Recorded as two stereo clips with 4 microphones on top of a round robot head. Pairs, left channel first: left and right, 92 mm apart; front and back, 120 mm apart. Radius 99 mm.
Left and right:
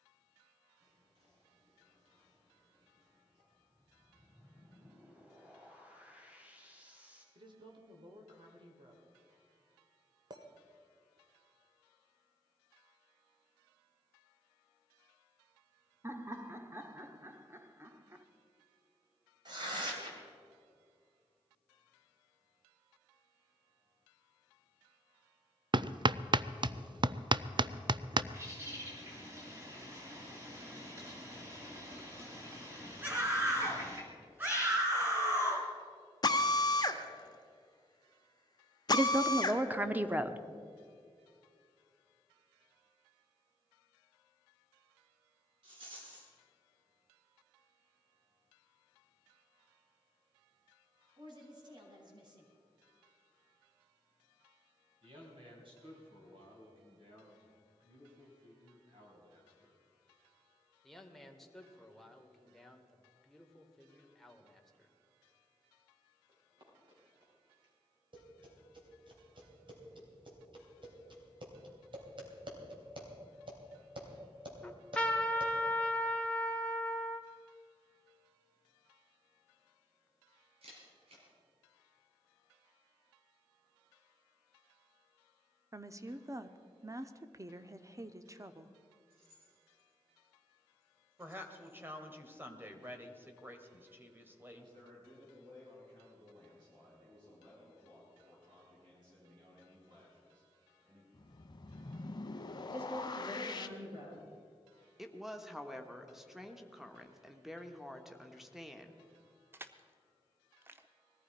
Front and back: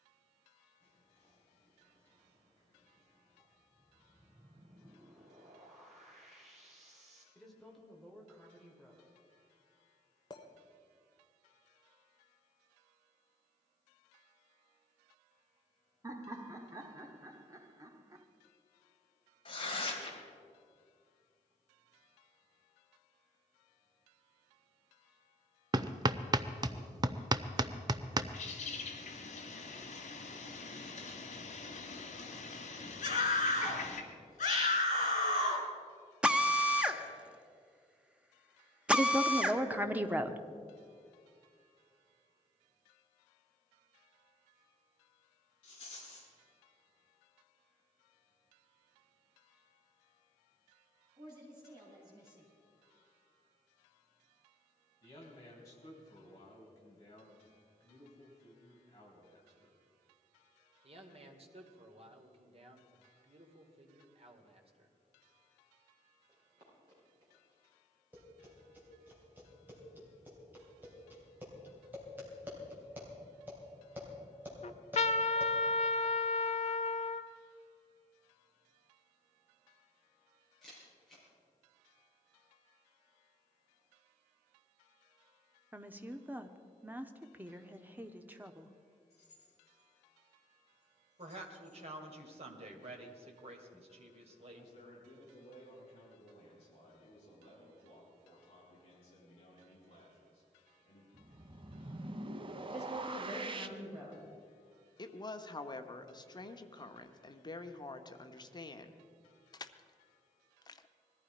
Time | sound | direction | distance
0.8 | whispering | 80° right | 6.5 m
3.5 | a whoosh | 160° right | 4 m
7.3 | a woman speaking | 90° right | 2 m
10.3 | a clink | 55° right | 1.2 m
16.0 | laughter | 140° right | 1.1 m
19.4 | tearing paper | 50° right | 2.5 m
25.7 | hammering | 125° right | 0.5 m
28.3 | a bird | 25° right | 1.9 m
33.0 | a scream | 20° right | 5.5 m
36.2 | a drill | 100° left | 1.0 m
38.9 | a woman speaking | 130° right | 0.8 m
45.6 | a rattle | 55° right | 5 m
51.2 | a woman speaking | 125° right | 4 m
55.0 | a man speaking | 65° right | 4 m
60.8 | a man speaking | 175° left | 2 m
66.3 | running footsteps | 120° right | 7.5 m
68.1 | tapping | 110° right | 3 m
74.6 | a trumpet | 10° left | 0.8 m
80.6 | a camera shutter | 90° right | 4.5 m
85.7 | a woman speaking | 115° right | 0.8 m
89.1 | keys jangling | 70° right | 6 m
91.2 | a woman speaking | 155° right | 2 m
94.5 | a man speaking | 50° right | 7 m
101.1 | a whoosh | 130° left | 0.7 m
102.7 | a woman speaking | 120° right | 8 m
105.0 | a woman speaking | 5° right | 1.1 m
109.5 | crushing | 40° right | 0.6 m